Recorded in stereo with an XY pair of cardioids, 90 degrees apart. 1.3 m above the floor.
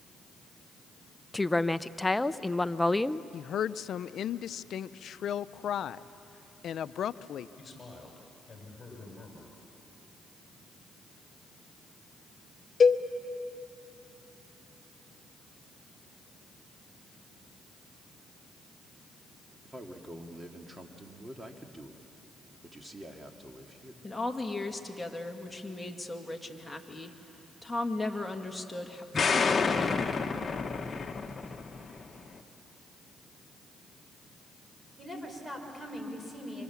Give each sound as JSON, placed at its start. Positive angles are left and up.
{"t": 1.3, "sound": "a woman speaking", "azimuth_deg": 10, "distance_m": 0.6}
{"t": 3.3, "sound": "a woman speaking", "azimuth_deg": 65, "distance_m": 0.6}
{"t": 7.6, "sound": "a man speaking", "azimuth_deg": 25, "distance_m": 6.0}
{"t": 12.8, "sound": "a cowbell", "azimuth_deg": 45, "distance_m": 1.0}
{"t": 19.6, "sound": "a man speaking", "azimuth_deg": -20, "distance_m": 2.5}
{"t": 24.0, "sound": "a woman speaking", "azimuth_deg": 5, "distance_m": 2.0}
{"t": 29.1, "sound": "an explosion", "azimuth_deg": 35, "distance_m": 1.4}
{"t": 35.0, "sound": "a woman speaking", "azimuth_deg": -5, "distance_m": 5.0}